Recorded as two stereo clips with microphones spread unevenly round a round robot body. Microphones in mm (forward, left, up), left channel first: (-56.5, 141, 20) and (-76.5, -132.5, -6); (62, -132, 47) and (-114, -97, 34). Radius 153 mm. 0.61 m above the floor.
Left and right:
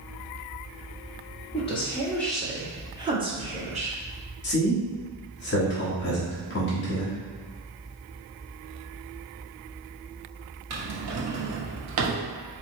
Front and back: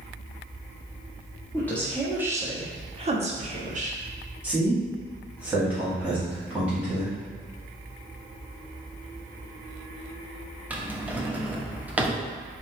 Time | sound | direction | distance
1.5 | a woman speaking | 50° left | 0.6 m
4.4 | a man speaking | 100° left | 1.1 m
10.7 | a drawer | 110° right | 0.7 m